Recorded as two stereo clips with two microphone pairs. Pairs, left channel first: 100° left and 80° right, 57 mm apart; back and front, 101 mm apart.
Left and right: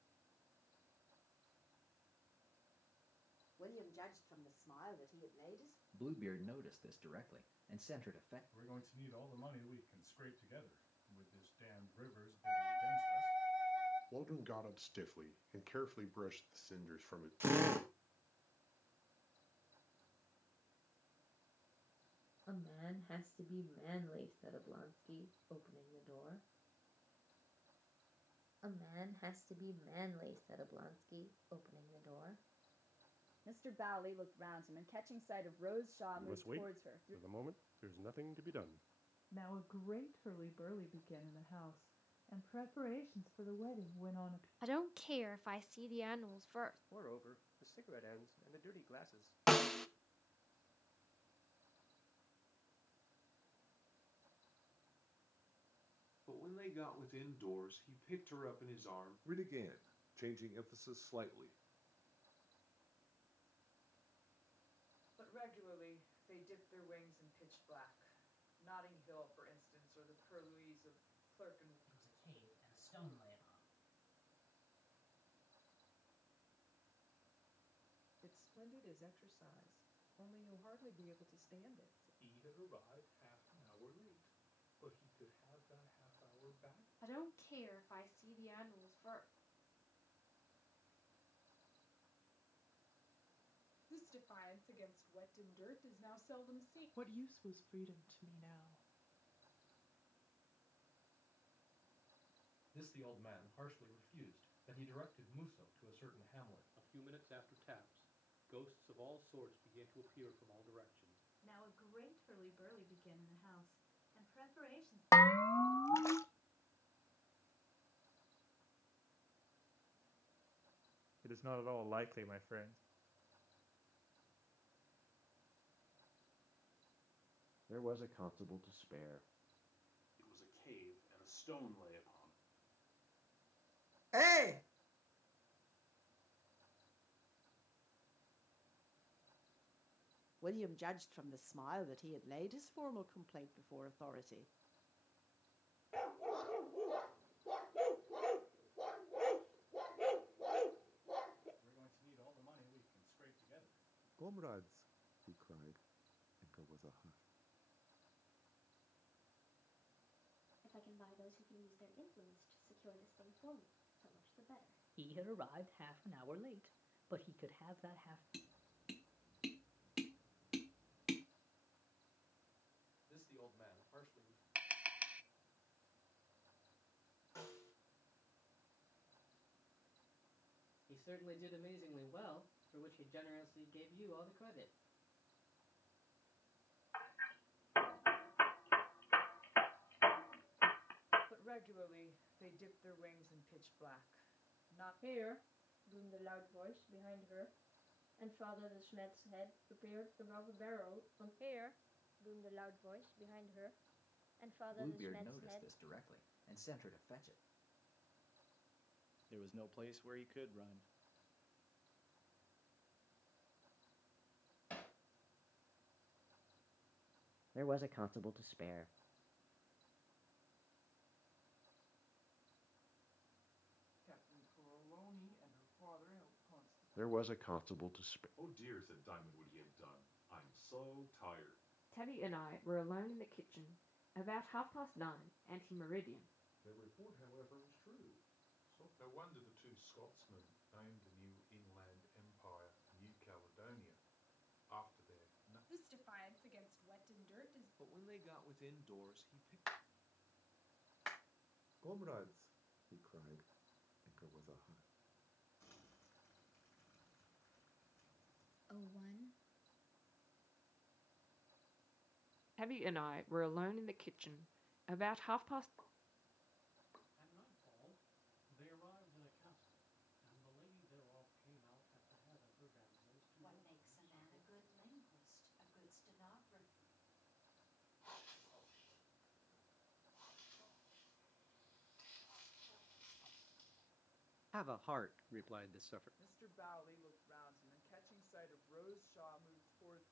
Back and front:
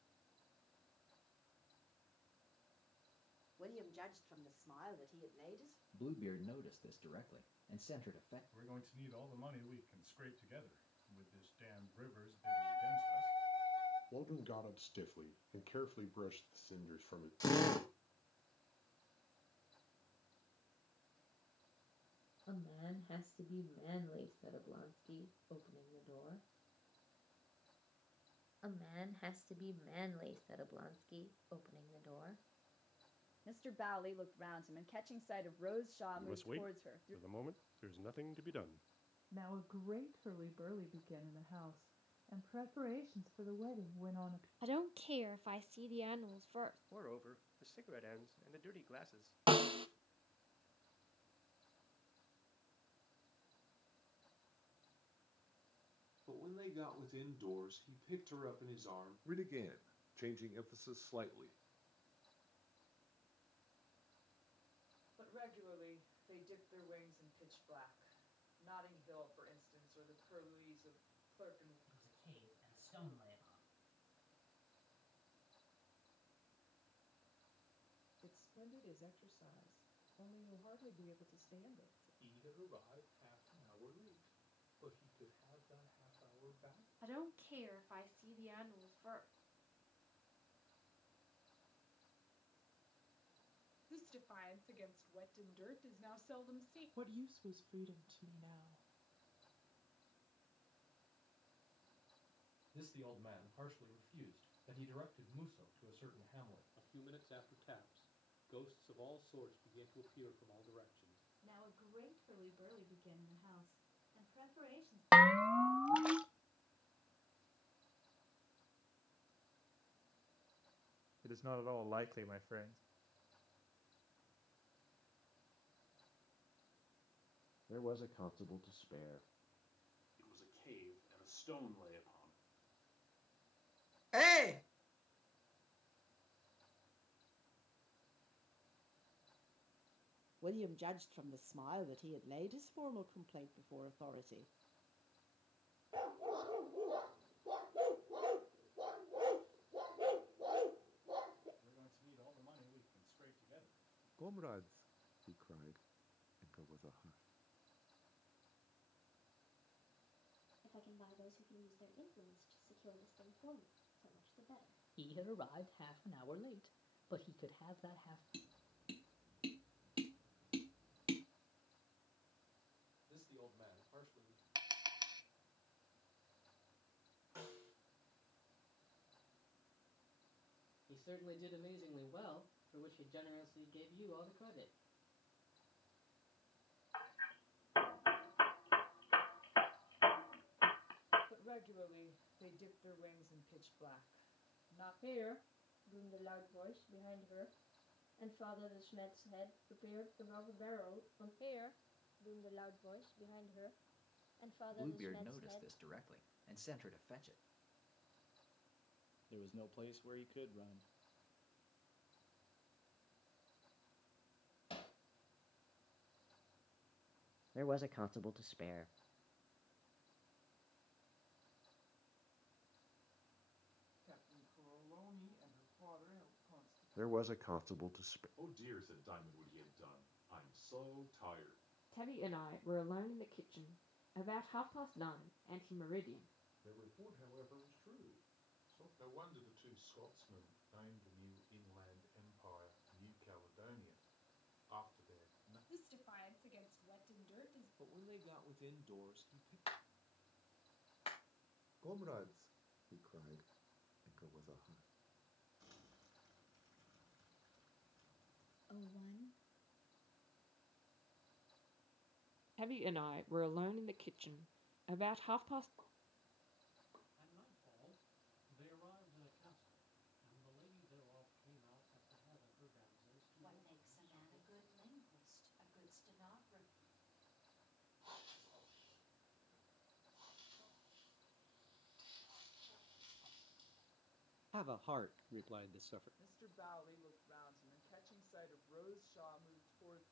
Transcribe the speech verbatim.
William judged from the smile that he had made it. Bluebeard noticed this directly and sent her to fetch. We're going to need all the money we can scrape together, with this damned Rivers bidding against us. Logan got up stiffly and carefully brushed the cinders from his... A man has to be manly, said Oblonsky, opening the door. A man has to be manly, said Oblonsky, opening the door. Mister Bally looked round him, and catching sight of Rose Shaw moved towards her. For the moment, there's nothing to be done. Now a great hurly-burly began in the house, and preparations for the wedding went on. I don't care if I see the animals first. Moreover, the cigarette ends and the dirty glasses. But when they got within doors, he picked her up in his arm. Read again, changing emphasis slightly. But regularly, they dip their wings in pitch black. Notting Hill, for instance, or the purlieus of Clerkenwell. It was a cave, and a stone lay upon. It's splendid as exercise, only you'll hardly be able to stand it. He had arrived half an hour late, but he could have that half hour back. I don't care if I see the animals first. This defiance against wet and dirt is now seldom seen. What use was freedom to me now? This the old man harshly refused, and he directed Musso to a certain hamlet. A few minutes after taps, ghosts of all sorts began to appear from all directions. Now a great hurly-burly began in the house, and preparations... It is not at all likely, my friends. There was a constable to spare. It was a cave, and a stone lay upon it. Hey! William judged from the smile that he had laid his formal complaint before authority. We're going to need all the money we can scrape together. Comrades, he cried, and there was a hush. If I can buy those who can use their influence to secure this thing for me, so much the better. He had arrived half an hour late, but he could have that half... This the old man harshly... He certainly did amazingly well, for which he generously gave you all the credit. But regularly, they dip their wings in pitch black. Not here, boomed a loud voice behind her, and Father de Smet's head appeared above a barrel. On here, boomed a loud voice behind her, and Father Bluebeard de Smet's noticed head... this directly, and sent her to fetch it. There was no place where he could run. There was a constable to spare. Captain Coroloni and her father helped Constance. There was a constable to spare. Oh dear, said Diamond when he had done. I'm so tired. Teddy and I were alone in the kitchen, about half past nine, ante-meridian. The report, however, is true. So no wonder the two Scotsmen named the new inland empire New Caledonia after their... This defiance against wet and dirt is... But when they got within doors, he picked... Comrades, he cried, and there was a hush. Oh, one. Teddy and I were alone in the kitchen, about half past... At nightfall, they arrived in a castle, and the lady thereof came out at the head of her damsels to... One makes a man a good linguist, a good stenographer. Have a heart, replied the sufferer. Mister Bowley looked round him, and catching sight of Rose Shaw moved towards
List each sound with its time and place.
3.6 s a woman speaking: 90° left, 3 m
5.9 s a man speaking: 160° right, 1.2 m
8.5 s a man speaking: 80° left, 6.5 m
12.4 s a flute: 155° right, 1.7 m
14.1 s a man speaking: 170° right, 1.2 m
17.4 s a drill: 125° right, 1.9 m
22.5 s a woman speaking: 165° left, 1.3 m
28.6 s a woman speaking: 80° right, 1.5 m
33.5 s a woman speaking: 90° right, 0.9 m
36.2 s a man speaking: 90° right, 0.6 m
39.3 s a woman speaking: 60° left, 1.2 m
44.6 s a woman speaking: 5° right, 0.7 m
46.9 s a man speaking: 90° left, 1.0 m
49.5 s a snare drum: 15° left, 0.7 m
56.3 s a man speaking: 45° left, 2.5 m
59.2 s a man speaking: 60° right, 1.2 m
65.2 s a woman speaking: 40° left, 6 m
71.9 s a man speaking: 70° left, 8.5 m
78.2 s a woman speaking: straight behind, 3.5 m
82.2 s a man speaking: 40° left, 5 m
87.0 s a woman speaking: 70° left, 3 m
93.9 s a woman speaking: 95° left, 2.5 m
97.0 s a woman speaking: 35° left, 1.3 m
102.7 s a man speaking: 30° left, 7 m
106.8 s a man speaking: 140° right, 2.5 m
111.4 s a woman speaking: 20° left, 4.5 m
115.1 s a bell: 75° left, 0.5 m
121.2 s a man speaking: 50° right, 0.7 m
127.7 s a man speaking: 140° right, 0.8 m
130.2 s a man speaking: 120° left, 3.5 m
134.1 s a shout: 80° right, 1.0 m
140.4 s a woman speaking: 5° left, 0.8 m
145.9 s a dog barking: 20° left, 1.2 m
151.6 s a man speaking: 45° left, 6.5 m
154.2 s a man speaking: 65° right, 0.6 m
160.6 s a woman speaking: 160° left, 2.5 m
165.0 s a man speaking: 135° right, 1.2 m
168.3 s tapping: straight ahead, 1.4 m
173.1 s a man speaking: 40° left, 4.5 m
174.6 s tapping: 25° right, 0.5 m
177.3 s a snare drum: 65° left, 8.5 m
180.9 s a man speaking: 135° left, 2 m
186.9 s hammering: 135° left, 1.8 m
191.3 s a woman speaking: 165° left, 2 m
195.0 s a woman speaking: 145° right, 2.5 m
201.4 s a woman speaking: 145° right, 0.9 m
204.7 s a man speaking: 90° left, 2.0 m
209.3 s a man speaking: 160° right, 0.9 m
214.7 s hammering: 155° left, 2 m
217.6 s a man speaking: 70° right, 0.5 m
224.1 s a woman speaking: 45° left, 6.5 m
227.0 s a man speaking: 45° left, 0.7 m
228.4 s a man speaking: 40° left, 5 m
231.9 s a woman speaking: 150° left, 1.2 m
236.6 s a man speaking: 65° left, 4 m
239.0 s a man speaking: 40° left, 5 m
245.7 s a woman speaking: 160° right, 4 m
247.8 s a man speaking: 5° right, 1.6 m
249.7 s a clap: straight behind, 3.5 m
251.8 s a man speaking: 50° right, 1.7 m
255.6 s crumpling: 55° left, 8 m
258.7 s a woman speaking: 175° right, 1.3 m
262.6 s a woman speaking: 10° right, 0.6 m
265.8 s a pop: 5° left, 2 m
267.2 s a man speaking: 40° left, 7 m
273.4 s a woman speaking: 55° left, 8 m
278.0 s breathing: 35° left, 4.5 m
284.5 s a man speaking: 15° right, 0.6 m
286.2 s a woman speaking: 135° left, 1.8 m